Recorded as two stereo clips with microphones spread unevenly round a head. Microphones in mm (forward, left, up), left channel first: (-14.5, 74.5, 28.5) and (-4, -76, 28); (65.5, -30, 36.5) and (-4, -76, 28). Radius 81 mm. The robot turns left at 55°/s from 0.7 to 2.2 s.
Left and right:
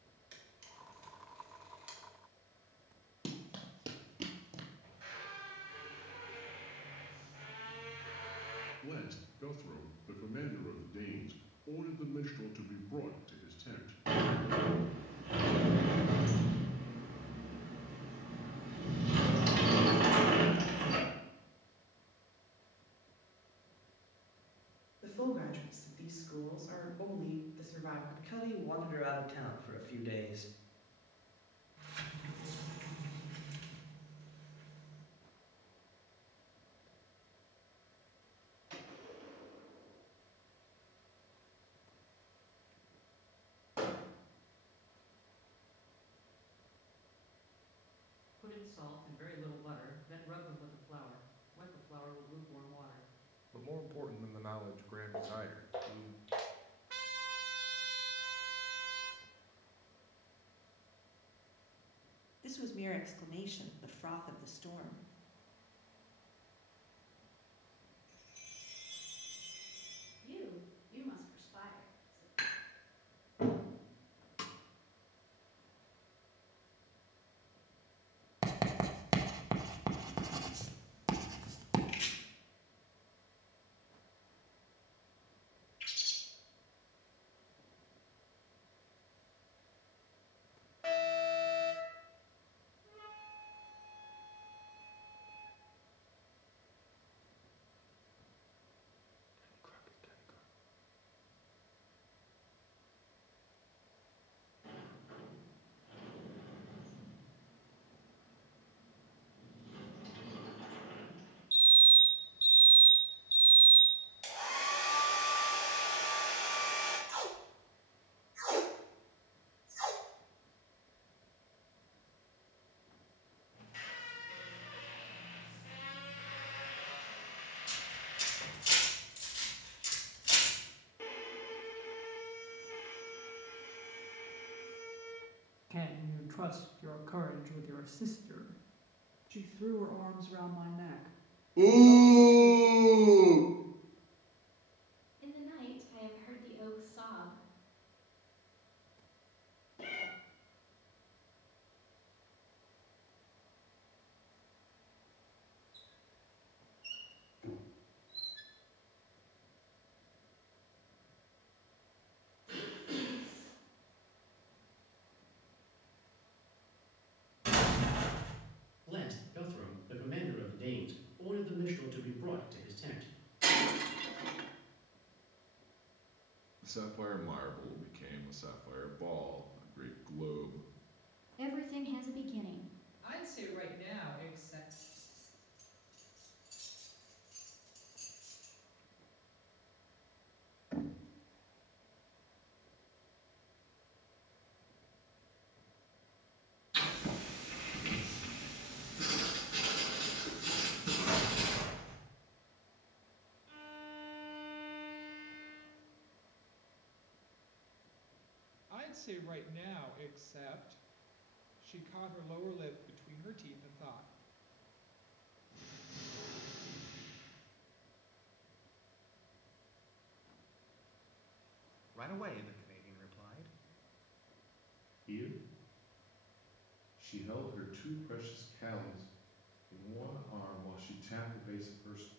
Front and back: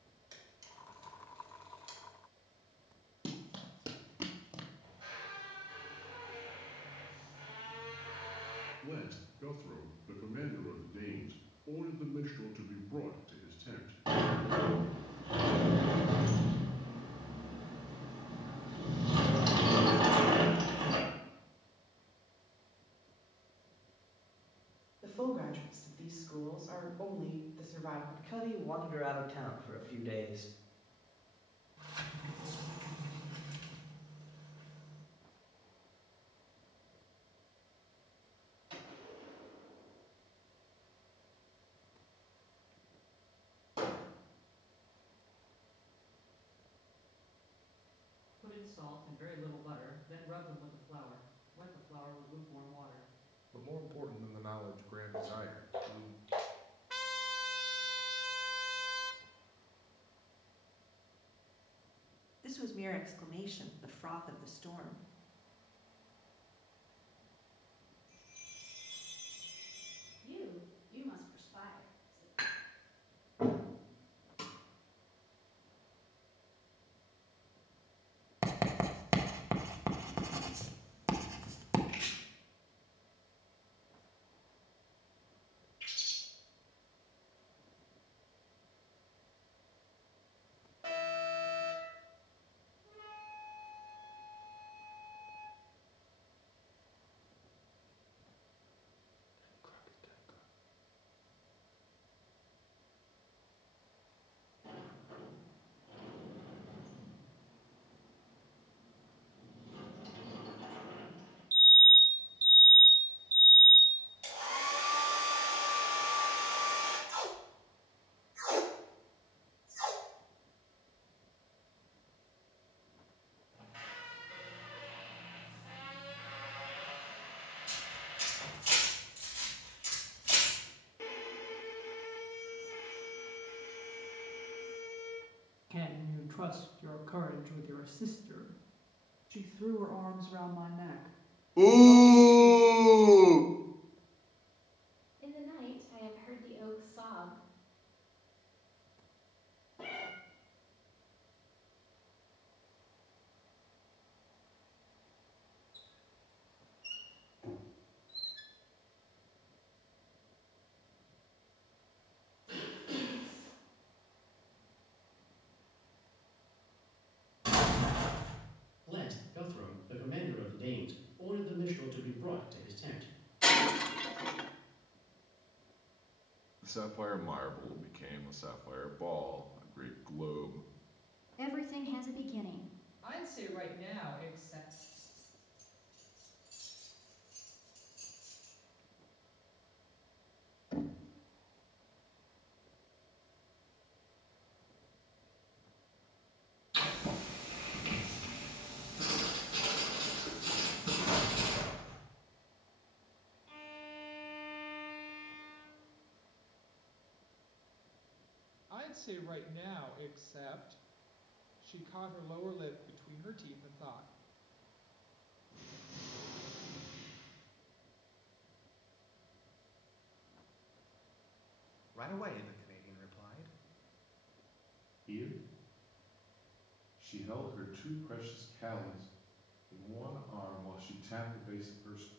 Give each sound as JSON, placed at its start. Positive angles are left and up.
{"t": 0.3, "sound": "a camera shutter", "azimuth_deg": -105, "distance_m": 1.7}
{"t": 3.2, "sound": "running footsteps", "azimuth_deg": -175, "distance_m": 1.5}
{"t": 4.8, "sound": "a squeak", "azimuth_deg": -145, "distance_m": 3.0}
{"t": 8.8, "sound": "a man speaking", "azimuth_deg": 160, "distance_m": 1.4}
{"t": 14.1, "sound": "a sliding door", "azimuth_deg": -125, "distance_m": 2.0}
{"t": 25.0, "sound": "a woman speaking", "azimuth_deg": 125, "distance_m": 2.5}
{"t": 28.1, "sound": "a man speaking", "azimuth_deg": 115, "distance_m": 1.4}
{"t": 31.8, "sound": "a sliding door", "azimuth_deg": -110, "distance_m": 0.8}
{"t": 38.7, "sound": "a gunshot", "azimuth_deg": -145, "distance_m": 4.0}
{"t": 43.8, "sound": "hammering", "azimuth_deg": -165, "distance_m": 4.0}
{"t": 48.4, "sound": "a man speaking", "azimuth_deg": 175, "distance_m": 1.7}
{"t": 53.5, "sound": "a man speaking", "azimuth_deg": -160, "distance_m": 0.8}
{"t": 55.1, "sound": "footsteps", "azimuth_deg": -175, "distance_m": 2.5}
{"t": 56.9, "sound": "a trumpet", "azimuth_deg": -60, "distance_m": 1.0}
{"t": 62.4, "sound": "a woman speaking", "azimuth_deg": 115, "distance_m": 0.9}
{"t": 68.1, "sound": "a chime", "azimuth_deg": -160, "distance_m": 3.5}
{"t": 70.2, "sound": "a woman speaking", "azimuth_deg": -165, "distance_m": 3.0}
{"t": 72.4, "sound": "tapping", "azimuth_deg": 140, "distance_m": 1.9}
{"t": 74.4, "sound": "a snare drum", "azimuth_deg": 80, "distance_m": 0.6}
{"t": 78.4, "sound": "writing", "azimuth_deg": -140, "distance_m": 0.7}
{"t": 81.9, "sound": "chopping", "azimuth_deg": 150, "distance_m": 1.0}
{"t": 85.8, "sound": "a bird", "azimuth_deg": 145, "distance_m": 1.8}
{"t": 90.8, "sound": "an alarm", "azimuth_deg": 180, "distance_m": 2.0}
{"t": 92.8, "sound": "a flute", "azimuth_deg": 165, "distance_m": 3.5}
{"t": 99.4, "sound": "whispering", "azimuth_deg": 5, "distance_m": 0.6}
{"t": 104.6, "sound": "a sliding door", "azimuth_deg": 180, "distance_m": 3.5}
{"t": 111.5, "sound": "a fire alarm", "azimuth_deg": -155, "distance_m": 2.0}
{"t": 114.2, "sound": "a hair dryer", "azimuth_deg": -175, "distance_m": 2.0}
{"t": 117.1, "sound": "tape being pulled", "azimuth_deg": -140, "distance_m": 0.6}
{"t": 123.5, "sound": "a squeak", "azimuth_deg": 135, "distance_m": 0.9}
{"t": 127.7, "sound": "a camera shutter", "azimuth_deg": 155, "distance_m": 3.0}
{"t": 131.0, "sound": "a violin", "azimuth_deg": 40, "distance_m": 0.7}
{"t": 135.7, "sound": "a woman speaking", "azimuth_deg": -155, "distance_m": 1.0}
{"t": 139.3, "sound": "a woman speaking", "azimuth_deg": -120, "distance_m": 0.9}
{"t": 141.6, "sound": "a shout", "azimuth_deg": -55, "distance_m": 0.8}
{"t": 145.2, "sound": "a woman speaking", "azimuth_deg": 145, "distance_m": 3.0}
{"t": 149.8, "sound": "a cat meowing", "azimuth_deg": 100, "distance_m": 0.5}
{"t": 155.7, "sound": "a squeak", "azimuth_deg": -105, "distance_m": 0.8}
{"t": 157.4, "sound": "knocking", "azimuth_deg": 110, "distance_m": 1.9}
{"t": 162.5, "sound": "throat clearing", "azimuth_deg": -140, "distance_m": 2.5}
{"t": 167.4, "sound": "an explosion", "azimuth_deg": -130, "distance_m": 2.0}
{"t": 168.9, "sound": "a man speaking", "azimuth_deg": -140, "distance_m": 3.0}
{"t": 173.4, "sound": "breaking glass", "azimuth_deg": -45, "distance_m": 0.7}
{"t": 176.6, "sound": "a man speaking", "azimuth_deg": -90, "distance_m": 0.8}
{"t": 181.4, "sound": "a woman speaking", "azimuth_deg": -30, "distance_m": 1.1}
{"t": 183.0, "sound": "a woman speaking", "azimuth_deg": 125, "distance_m": 2.5}
{"t": 184.7, "sound": "keys jangling", "azimuth_deg": -175, "distance_m": 3.0}
{"t": 190.7, "sound": "knocking", "azimuth_deg": 15, "distance_m": 0.7}
{"t": 196.7, "sound": "writing", "azimuth_deg": -145, "distance_m": 4.0}
{"t": 201.0, "sound": "an explosion", "azimuth_deg": -170, "distance_m": 3.0}
{"t": 203.5, "sound": "a violin", "azimuth_deg": -60, "distance_m": 1.3}
{"t": 208.7, "sound": "a woman speaking", "azimuth_deg": -125, "distance_m": 0.7}
{"t": 215.5, "sound": "an explosion", "azimuth_deg": 165, "distance_m": 3.5}
{"t": 221.9, "sound": "a man speaking", "azimuth_deg": -5, "distance_m": 0.9}
{"t": 225.1, "sound": "a man speaking", "azimuth_deg": 135, "distance_m": 1.0}